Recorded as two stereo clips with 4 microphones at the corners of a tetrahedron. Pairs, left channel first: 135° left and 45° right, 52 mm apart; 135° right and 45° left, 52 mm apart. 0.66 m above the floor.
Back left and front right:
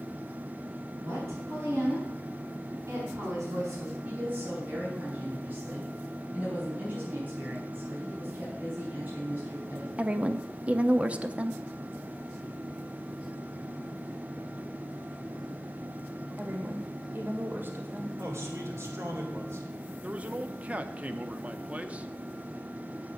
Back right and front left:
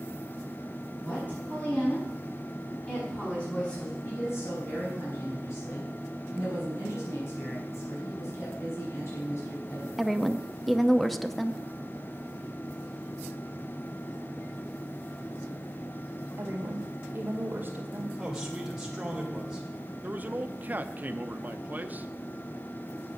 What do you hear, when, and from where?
1.0 s a woman speaking: 75° right, 6 m; by 3.9 s 60° right, 6.5 m
4.0 s a woman speaking: 100° right, 5 m
10.0 s a woman speaking: 50° right, 0.6 m
16.4 s a woman speaking: straight ahead, 2 m
18.2 s a man speaking: 35° right, 3 m
20.0 s a man speaking: 5° left, 0.7 m